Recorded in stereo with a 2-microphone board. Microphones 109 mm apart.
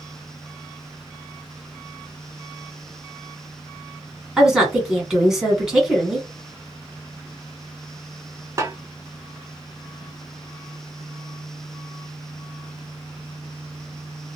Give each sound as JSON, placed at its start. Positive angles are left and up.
{"t": 4.4, "sound": "a woman speaking", "side_deg": -5, "distance_m": 1.2}
{"t": 8.6, "sound": "a snare drum", "side_deg": -30, "distance_m": 0.6}